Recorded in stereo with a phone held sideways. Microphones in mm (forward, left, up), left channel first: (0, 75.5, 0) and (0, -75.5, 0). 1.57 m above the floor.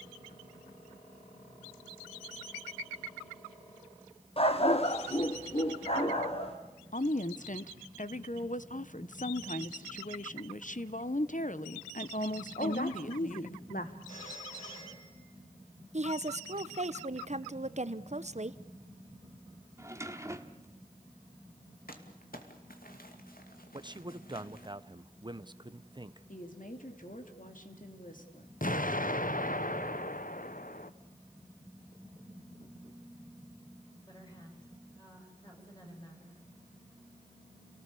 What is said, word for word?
On the instant, every girl was offered some kind of situation which she voluntarily and almost oh, immediately left. He has a squirrel face when you come to look at him closely. What she would have done without him, Wemyss couldn't think. He is Major George Washington Whistler.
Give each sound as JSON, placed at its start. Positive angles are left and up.
{"t": 4.4, "sound": "a dog barking", "side_deg": 40, "distance_m": 1.3}
{"t": 6.9, "sound": "a woman speaking", "side_deg": 60, "distance_m": 0.9}
{"t": 12.6, "sound": "a woman speaking", "side_deg": 75, "distance_m": 1.3}
{"t": 14.1, "sound": "a phone ringing", "side_deg": 60, "distance_m": 8.0}
{"t": 15.9, "sound": "a woman speaking", "side_deg": -50, "distance_m": 1.0}
{"t": 19.8, "sound": "a drawer", "side_deg": -20, "distance_m": 1.4}
{"t": 21.9, "sound": "crumpling", "side_deg": 85, "distance_m": 2.5}
{"t": 23.7, "sound": "a man speaking", "side_deg": -30, "distance_m": 0.8}
{"t": 26.3, "sound": "a woman speaking", "side_deg": 65, "distance_m": 2.5}
{"t": 28.6, "sound": "an explosion", "side_deg": 70, "distance_m": 0.9}
{"t": 34.1, "sound": "a woman speaking", "side_deg": 30, "distance_m": 7.0}